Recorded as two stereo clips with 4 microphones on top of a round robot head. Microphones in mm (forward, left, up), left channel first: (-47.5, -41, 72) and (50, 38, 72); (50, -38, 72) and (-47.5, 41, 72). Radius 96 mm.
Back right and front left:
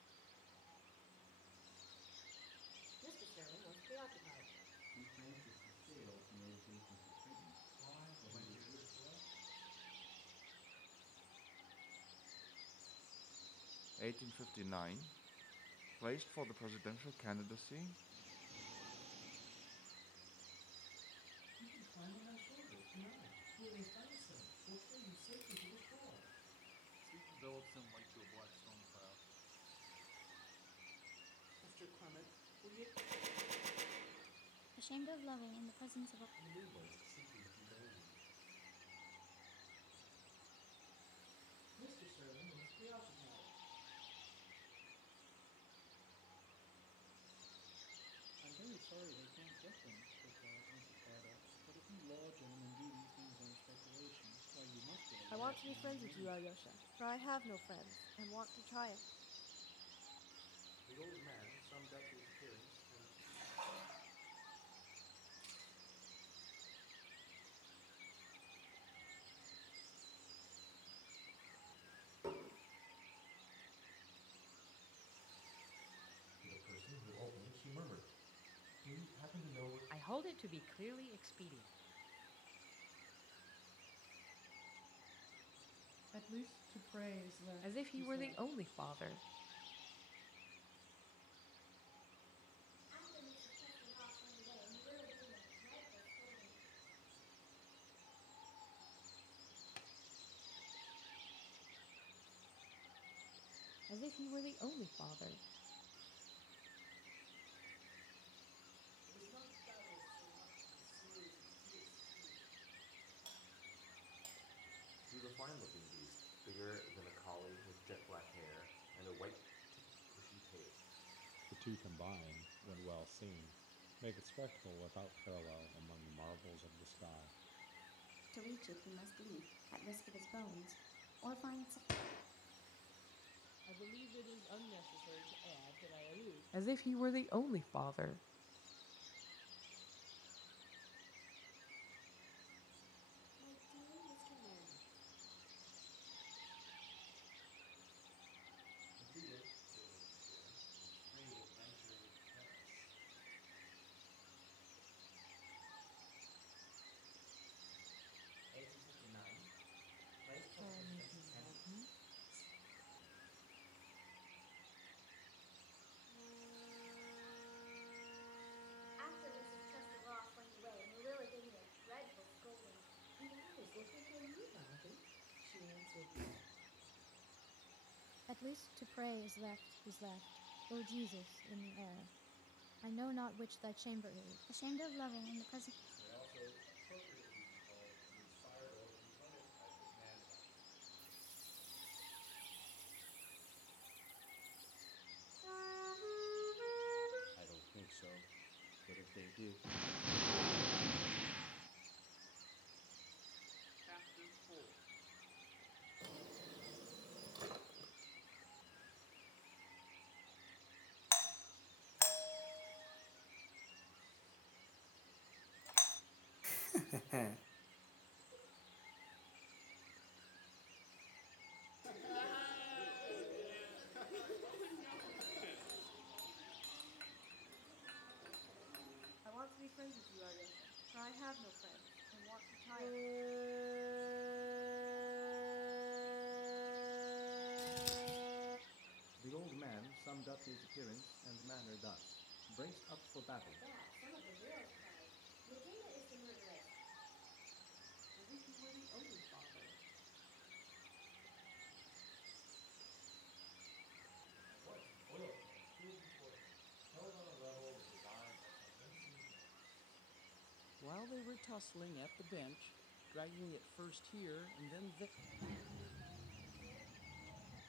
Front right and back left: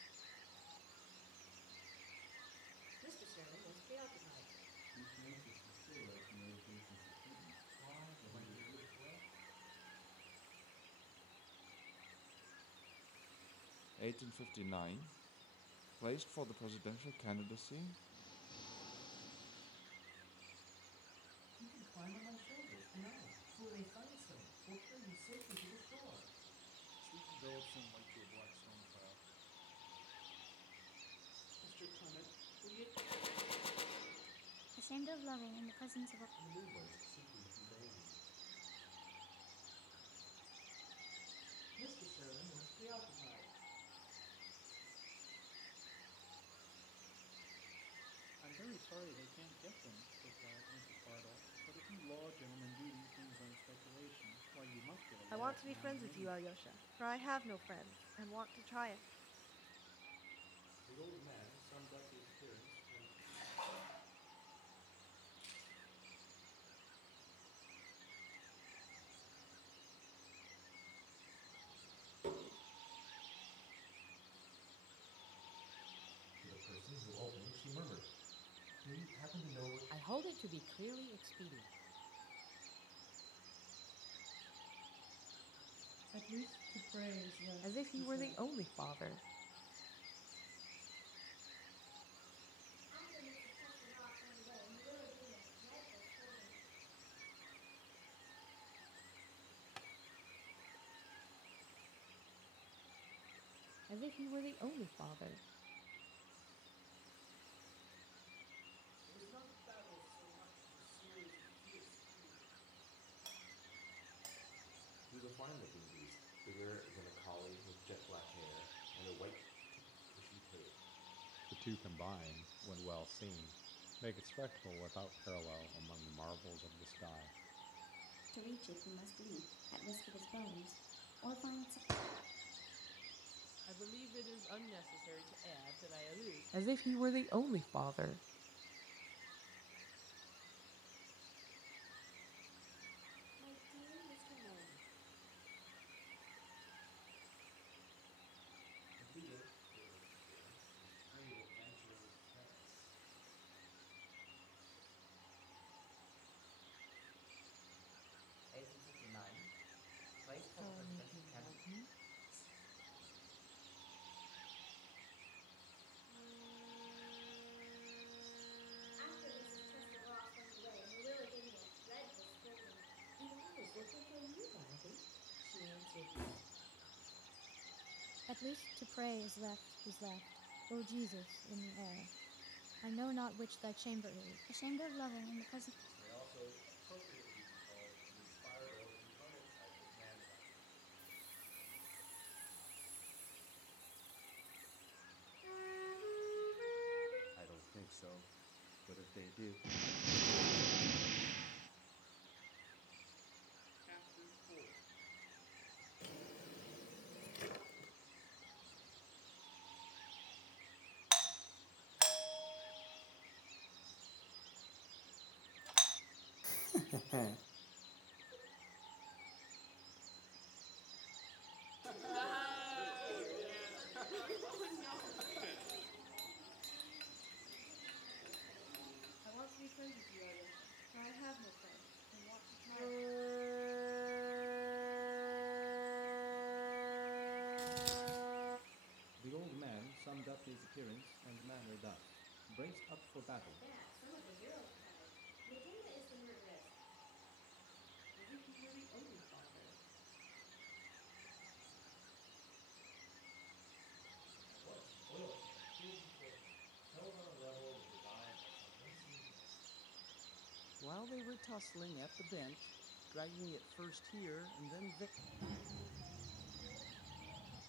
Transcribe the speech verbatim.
Mister Sherman was preoccupied. He's anxious to stay away from those patients of treatment. Why? When you do it well? eighteen fifty-nine, placed for the presidential candidacy. You can climb on my shoulders, now. Who will find some? We'll turn you safely to the shore. She develops him like to a black stone crab. Mister Clement, will you... Ashamed of loving in the presence of a... Mister Sherman was preoccupied. I'm very sorry they can't get them, replied Missus Bardock, but if you law gentlemen do these things on speculation, why you must get I want to be friends with you, Alyosha, for I have no friends, and want to try it. The old man summed up the experience and... To the person who opened, she murmured, "Do you happen to know what..." I hold it to be clearly expedient. At least to praise the... As if he were the only father. As if he were the only father. It was not the battle so much as a series of fierce fears. He was a fine-looking beast, bigger than a collie with jet black hair and a white, bushy tail. The two combined, when well seen, make a spectacle without parallel among the marvels of the sky. To reach it, he must leap, at risk of his bones, or find... I believe it is unnecessary to add that I allude... As if he were the only father. My dear Mister Moore. I did it for a great adventure with pets. eighteen fifty-nine. Place for the presidential She answered, "At least to pray is left, is left, O Jesus, in the air. I know not which thy chamber is. Ashamed of loving in the presence..." They also appropriately called the inspired or internal type of mankind. I don't think so, but if they did... I want to be friends with you, Alyosha, for I have no friends, and want to try it. The old man summed up his appearance and manner thus, braced up for battle. Yeah, some of the girls cried. Medina is the new list. As if he were the only father. What? Oil. Too important. Held on a level with the line of convincing. While they were tussling at the bench, dragging it first here and then there.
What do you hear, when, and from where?
3.0 s a woman speaking: 140° left, 4 m
5.0 s a man speaking: 65° right, 6 m
7.8 s a man speaking: 170° right, 7.5 m
14.0 s a man speaking: 65° right, 0.6 m
18.1 s an explosion: 10° left, 1.9 m
21.6 s a man speaking: 150° right, 5 m
25.3 s crushing: 145° right, 4.5 m
27.0 s a man speaking: 120° left, 1.6 m
31.6 s a woman speaking: 30° right, 3 m
33.0 s a gunshot: 5° left, 0.7 m
34.8 s a woman speaking: 105° right, 0.9 m
36.4 s a man speaking: 10° left, 4 m
41.8 s a woman speaking: 55° left, 6.5 m
48.4 s a man speaking: 40° left, 1.8 m
55.3 s a woman speaking: 140° right, 0.6 m
60.8 s a man speaking: 75° right, 3.5 m
63.2 s a splash: straight ahead, 5.5 m
65.4 s a camera shutter: straight ahead, 8.5 m
72.2 s dishes clattering: 105° left, 1.8 m
76.4 s a man speaking: 90° left, 5 m
79.9 s a man speaking: 120° left, 0.9 m
86.1 s a woman speaking: 130° left, 1.6 m
87.6 s a woman speaking: 65° right, 0.9 m
92.9 s a woman speaking: 170° right, 5.5 m
99.8 s tapping: 125° right, 1.1 m
103.9 s a woman speaking: straight behind, 0.6 m
109.1 s a man speaking: 85° left, 6 m
113.2 s a doorbell: 85° left, 3.5 m
115.1 s a man speaking: 75° right, 3.5 m
121.5 s a man speaking: 40° left, 0.6 m
128.3 s a woman speaking: 80° right, 1.6 m
131.9 s a gunshot: 155° right, 1.4 m
133.7 s a woman speaking: 135° right, 1.2 m
136.5 s a woman speaking: straight behind, 0.5 m
143.4 s a woman speaking: 165° right, 2 m
149.0 s a man speaking: 5° left, 8 m
158.5 s a man speaking: 40° left, 5 m
160.6 s a woman speaking: 5° left, 1.3 m
166.1 s a flute: 170° right, 9 m
169.0 s a woman speaking: 45° right, 4.5 m
173.2 s a woman speaking: 90° left, 3 m
176.2 s knocking: 35° left, 1.3 m
178.3 s a woman speaking: 90° left, 0.5 m
184.5 s a woman speaking: 85° right, 0.8 m
185.8 s a man speaking: 105° right, 5 m
191.0 s keys jangling: 55° left, 9 m
195.4 s a flute: 30° right, 1.8 m
197.4 s a man speaking: 105° right, 1.5 m
199.6 s an explosion: 120° left, 0.8 m
203.9 s a man speaking: 35° right, 2 m
206.0 s a drawer: 20° right, 1.8 m
211.1 s a doorbell: 145° right, 0.7 m
216.4 s laughter: 55° right, 1.1 m
218.3 s a cowbell: 50° left, 6.5 m
221.8 s laughter: 130° right, 2 m
224.9 s a clink: 110° left, 1.7 m
229.2 s a woman speaking: 35° right, 2.5 m
232.7 s a flute: 80° left, 0.8 m
237.6 s scissors: 170° right, 4 m
239.2 s a man speaking: 160° left, 1.4 m
243.4 s a woman speaking: 20° right, 6 m
248.2 s a woman speaking: 25° right, 3 m
254.5 s a man speaking: 15° right, 7 m
260.8 s a woman speaking: 95° right, 0.5 m
265.2 s a child speaking: 90° left, 3 m